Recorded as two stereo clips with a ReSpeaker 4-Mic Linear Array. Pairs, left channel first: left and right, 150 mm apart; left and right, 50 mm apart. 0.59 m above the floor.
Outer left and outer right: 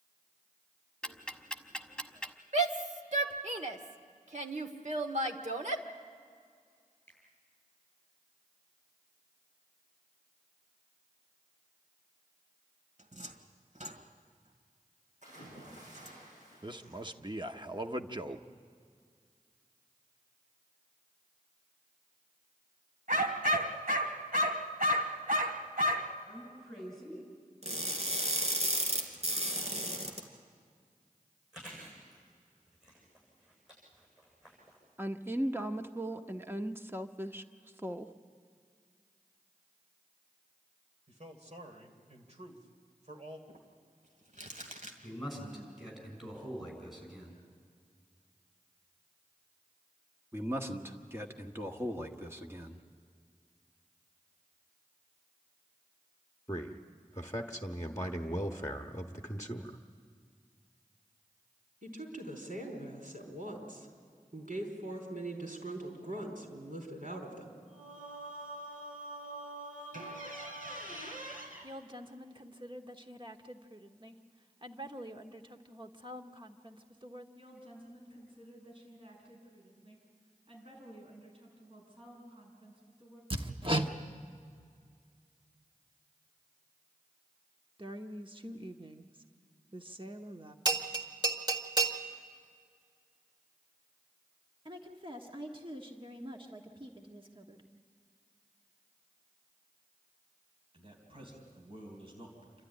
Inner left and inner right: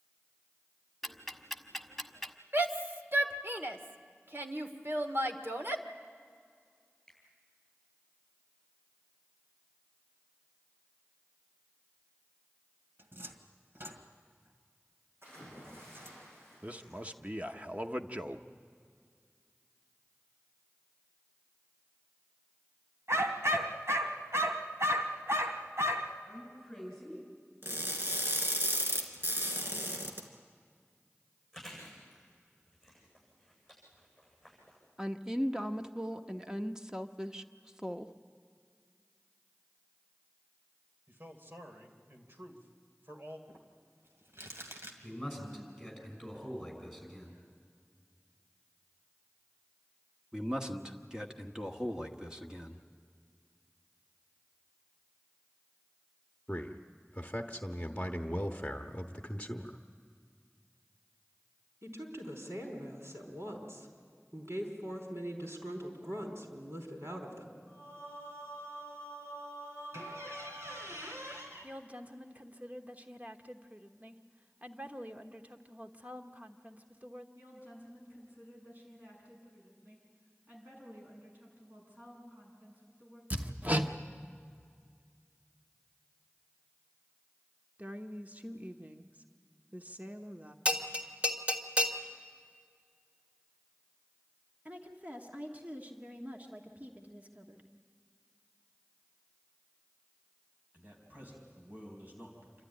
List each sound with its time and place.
1.0 s ticking: 5° left (ahead or behind), 0.9 m
2.5 s a shout: 55° right (ahead or behind), 1.7 m
7.1 s a finger snap: 10° left (ahead or behind), 8.5 m
13.0 s a cupboard door: 55° right (ahead or behind), 1.8 m
15.2 s a splash: 55° right (ahead or behind), 10 m
16.6 s a man speaking: 35° right (ahead or behind), 0.9 m
23.1 s a dog barking: 75° right (ahead or behind), 1.6 m
26.3 s a woman speaking: centre (ahead or behind), 7 m
27.6 s crushing: 50° right (ahead or behind), 2.5 m
31.5 s chewing: 5° right (ahead or behind), 9 m
35.0 s a woman speaking: 15° right (ahead or behind), 0.8 m
41.1 s a man speaking: 50° right (ahead or behind), 3 m
43.5 s crumpling: 60° right (ahead or behind), 2.5 m
45.0 s a man speaking: centre (ahead or behind), 6 m
50.3 s a man speaking: 15° right (ahead or behind), 1.2 m
56.5 s a man speaking: 20° left (ahead or behind), 1.0 m
61.8 s a woman speaking: 80° right, 4.5 m
67.7 s singing: 80° right, 5.5 m
69.9 s a squeak: 75° right (ahead or behind), 3 m
71.6 s a woman speaking: 35° right (ahead or behind), 1.2 m
77.3 s a woman speaking: 40° right (ahead or behind), 7 m
83.3 s hammering: 35° right (ahead or behind), 1.0 m
87.8 s a woman speaking: 35° right (ahead or behind), 1.0 m
90.7 s a bell: 30° right (ahead or behind), 1.5 m
94.7 s a woman speaking: 35° right (ahead or behind), 1.4 m
100.7 s a man speaking: 40° right (ahead or behind), 4 m